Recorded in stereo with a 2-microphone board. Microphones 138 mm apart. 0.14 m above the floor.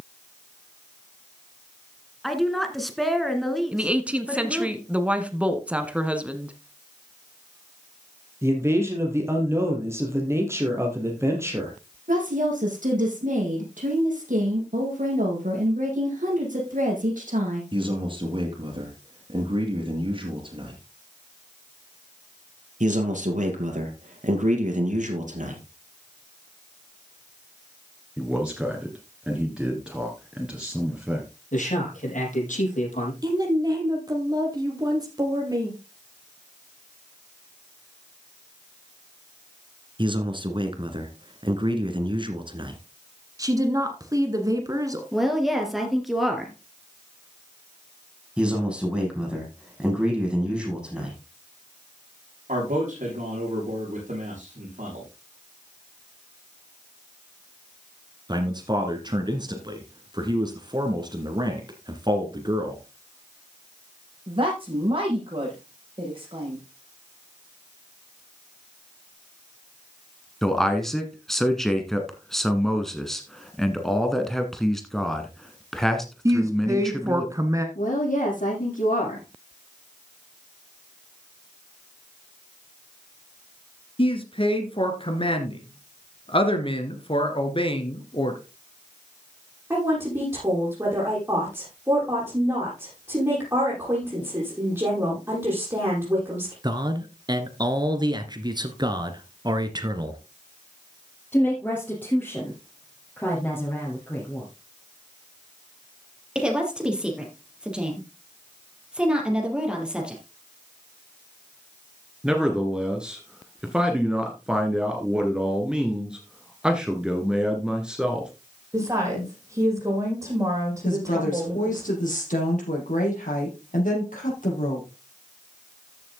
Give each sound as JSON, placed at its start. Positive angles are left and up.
{"t": 2.2, "sound": "a woman speaking", "side_deg": 0, "distance_m": 1.8}
{"t": 3.7, "sound": "a woman speaking", "side_deg": -10, "distance_m": 1.1}
{"t": 8.4, "sound": "a man speaking", "side_deg": -20, "distance_m": 3.5}
{"t": 12.1, "sound": "a woman speaking", "side_deg": -70, "distance_m": 5.5}
{"t": 17.7, "sound": "a man speaking", "side_deg": -40, "distance_m": 2.5}
{"t": 22.8, "sound": "a man speaking", "side_deg": -65, "distance_m": 3.0}
{"t": 28.2, "sound": "a man speaking", "side_deg": -5, "distance_m": 2.0}
{"t": 31.5, "sound": "a man speaking", "side_deg": 70, "distance_m": 5.5}
{"t": 33.2, "sound": "a woman speaking", "side_deg": -30, "distance_m": 4.0}
{"t": 40.0, "sound": "a man speaking", "side_deg": -35, "distance_m": 1.5}
{"t": 43.4, "sound": "a woman speaking", "side_deg": -25, "distance_m": 1.3}
{"t": 45.1, "sound": "a woman speaking", "side_deg": 0, "distance_m": 2.5}
{"t": 48.4, "sound": "a man speaking", "side_deg": -5, "distance_m": 5.0}
{"t": 52.5, "sound": "a man speaking", "side_deg": -65, "distance_m": 7.0}
{"t": 58.3, "sound": "a man speaking", "side_deg": -30, "distance_m": 1.5}
{"t": 64.3, "sound": "a woman speaking", "side_deg": -40, "distance_m": 7.0}
{"t": 70.4, "sound": "a man speaking", "side_deg": 5, "distance_m": 1.4}
{"t": 76.2, "sound": "a man speaking", "side_deg": -20, "distance_m": 1.1}
{"t": 77.8, "sound": "a woman speaking", "side_deg": 75, "distance_m": 7.0}
{"t": 84.0, "sound": "a man speaking", "side_deg": 40, "distance_m": 2.0}
{"t": 89.7, "sound": "a woman speaking", "side_deg": -20, "distance_m": 6.0}
{"t": 96.6, "sound": "a man speaking", "side_deg": -30, "distance_m": 1.5}
{"t": 101.3, "sound": "a woman speaking", "side_deg": 15, "distance_m": 3.5}
{"t": 106.3, "sound": "a woman speaking", "side_deg": -5, "distance_m": 3.5}
{"t": 112.2, "sound": "a man speaking", "side_deg": -5, "distance_m": 1.7}
{"t": 118.7, "sound": "a woman speaking", "side_deg": -20, "distance_m": 6.0}
{"t": 120.8, "sound": "a woman speaking", "side_deg": 75, "distance_m": 5.0}